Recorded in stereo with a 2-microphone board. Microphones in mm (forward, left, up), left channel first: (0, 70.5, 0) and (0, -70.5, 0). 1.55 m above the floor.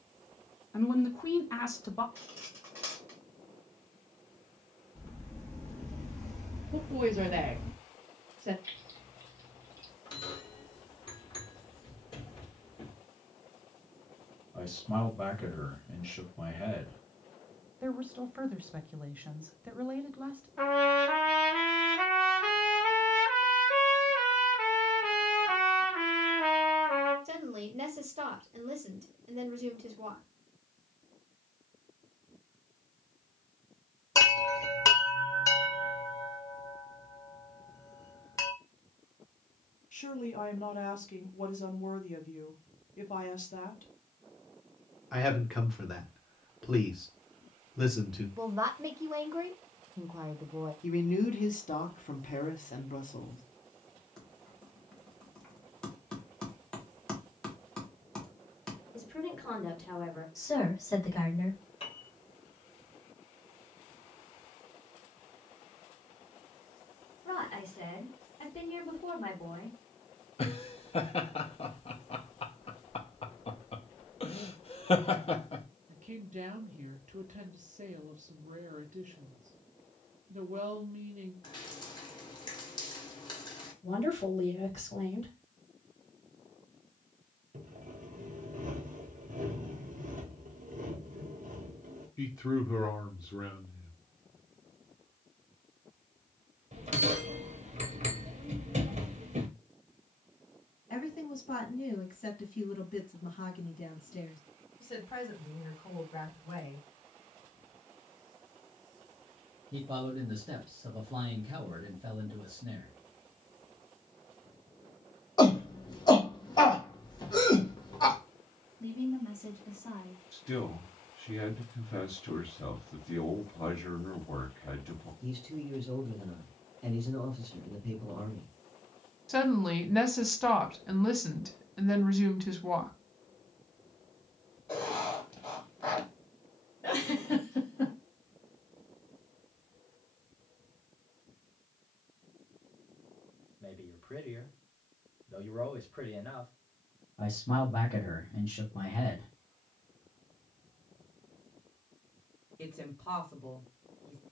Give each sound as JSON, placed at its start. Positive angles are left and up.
{"t": 0.7, "sound": "a woman speaking", "side_deg": 25, "distance_m": 0.7}
{"t": 2.1, "sound": "cutlery clinking", "side_deg": -15, "distance_m": 1.3}
{"t": 5.0, "sound": "footsteps", "side_deg": 15, "distance_m": 1.8}
{"t": 6.7, "sound": "a woman speaking", "side_deg": -70, "distance_m": 0.8}
{"t": 8.6, "sound": "keys jangling", "side_deg": -20, "distance_m": 0.8}
{"t": 10.1, "sound": "a bell", "side_deg": 30, "distance_m": 1.1}
{"t": 14.5, "sound": "a man speaking", "side_deg": 5, "distance_m": 1.9}
{"t": 17.8, "sound": "a woman speaking", "side_deg": -10, "distance_m": 0.6}
{"t": 20.6, "sound": "a trumpet", "side_deg": -5, "distance_m": 1.7}
{"t": 27.2, "sound": "a woman speaking", "side_deg": -50, "distance_m": 0.9}
{"t": 34.1, "sound": "a chime", "side_deg": 25, "distance_m": 0.7}
{"t": 39.9, "sound": "a woman speaking", "side_deg": 65, "distance_m": 0.8}
{"t": 45.1, "sound": "a man speaking", "side_deg": 0, "distance_m": 1.2}
{"t": 48.4, "sound": "a woman speaking", "side_deg": -20, "distance_m": 0.6}
{"t": 50.8, "sound": "a man speaking", "side_deg": 65, "distance_m": 0.7}
{"t": 54.2, "sound": "typing on a keyboard", "side_deg": 5, "distance_m": 1.1}
{"t": 58.9, "sound": "a woman speaking", "side_deg": 5, "distance_m": 1.8}
{"t": 60.4, "sound": "a woman speaking", "side_deg": 25, "distance_m": 1.7}
{"t": 61.8, "sound": "a piano", "side_deg": 45, "distance_m": 1.2}
{"t": 67.2, "sound": "a woman speaking", "side_deg": 40, "distance_m": 1.6}
{"t": 70.4, "sound": "laughter", "side_deg": 45, "distance_m": 0.6}
{"t": 75.9, "sound": "a woman speaking", "side_deg": -60, "distance_m": 0.5}
{"t": 81.4, "sound": "dripping", "side_deg": 30, "distance_m": 0.9}
{"t": 83.8, "sound": "a woman speaking", "side_deg": 50, "distance_m": 1.8}
{"t": 87.5, "sound": "sawing", "side_deg": -70, "distance_m": 0.7}
{"t": 92.2, "sound": "a man speaking", "side_deg": 25, "distance_m": 0.6}
{"t": 96.7, "sound": "a bell", "side_deg": -55, "distance_m": 0.7}
{"t": 100.9, "sound": "a woman speaking", "side_deg": 65, "distance_m": 1.4}
{"t": 104.8, "sound": "a woman speaking", "side_deg": 35, "distance_m": 1.9}
{"t": 109.7, "sound": "a man speaking", "side_deg": -25, "distance_m": 1.2}
{"t": 115.4, "sound": "a shout", "side_deg": 30, "distance_m": 1.1}
{"t": 118.8, "sound": "a woman speaking", "side_deg": 20, "distance_m": 1.5}
{"t": 120.3, "sound": "a man speaking", "side_deg": 25, "distance_m": 0.8}
{"t": 125.2, "sound": "a man speaking", "side_deg": 0, "distance_m": 1.6}
{"t": 129.3, "sound": "a woman speaking", "side_deg": 0, "distance_m": 0.8}
{"t": 134.7, "sound": "writing", "side_deg": 15, "distance_m": 1.5}
{"t": 136.8, "sound": "a giggle", "side_deg": 20, "distance_m": 1.4}
{"t": 143.6, "sound": "a man speaking", "side_deg": 10, "distance_m": 1.2}
{"t": 147.2, "sound": "a man speaking", "side_deg": 45, "distance_m": 1.1}
{"t": 152.6, "sound": "a woman speaking", "side_deg": 15, "distance_m": 1.6}